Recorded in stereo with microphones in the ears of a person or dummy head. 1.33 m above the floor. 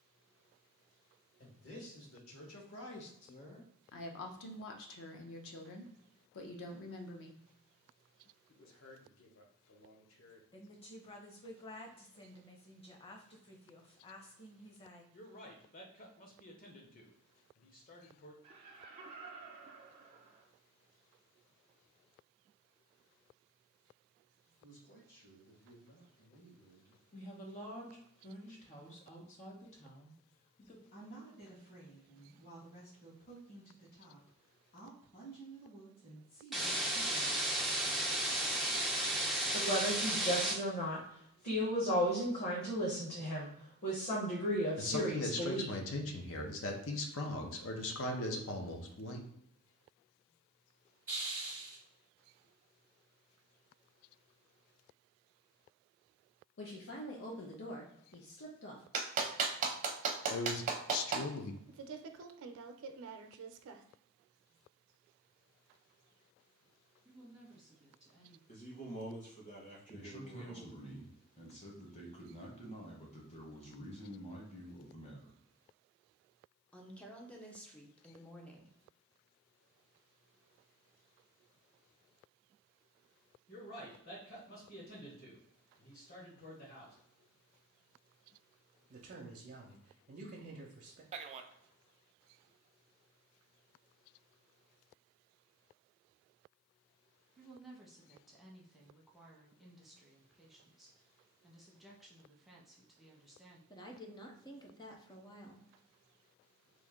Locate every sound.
1.4 s a man speaking: 65° left (ahead or behind), 1.9 m; by 3.7 s 30° left (ahead or behind), 1.1 m
3.9 s a woman speaking: 65° left (ahead or behind), 0.7 m
8.5 s a man speaking: 65° left (ahead or behind), 1.0 m
10.5 s a woman speaking: 30° left (ahead or behind), 0.7 m
15.1 s a man speaking: 40° left (ahead or behind), 0.8 m
18.4 s laughter: 35° right (ahead or behind), 0.6 m
24.6 s a man speaking: 55° left (ahead or behind), 1.5 m
27.1 s a woman speaking: 40° left (ahead or behind), 1.3 m
30.9 s a woman speaking: 45° left (ahead or behind), 1.5 m
36.5 s a hiss: centre (ahead or behind), 0.7 m
39.5 s a woman speaking: 40° left (ahead or behind), 0.9 m
44.8 s a man speaking: 65° left (ahead or behind), 0.9 m
51.1 s a hiss: 10° right (ahead or behind), 1.2 m
56.6 s a woman speaking: 65° left (ahead or behind), 0.7 m
58.9 s a clap: 40° right (ahead or behind), 0.8 m
60.3 s a man speaking: 85° left, 0.5 m
61.7 s a woman speaking: 75° right (ahead or behind), 0.6 m
67.0 s a woman speaking: 5° right (ahead or behind), 1.3 m
68.5 s a man speaking: 40° left (ahead or behind), 1.3 m
69.9 s a man speaking: 30° left (ahead or behind), 1.0 m
76.7 s a woman speaking: 5° left (ahead or behind), 0.8 m
83.5 s a man speaking: 50° left (ahead or behind), 1.9 m
88.9 s a man speaking: 45° right (ahead or behind), 0.6 m
91.1 s a man speaking: 35° right (ahead or behind), 0.6 m
97.4 s a woman speaking: 5° right (ahead or behind), 0.7 m
103.7 s a woman speaking: 20° left (ahead or behind), 0.7 m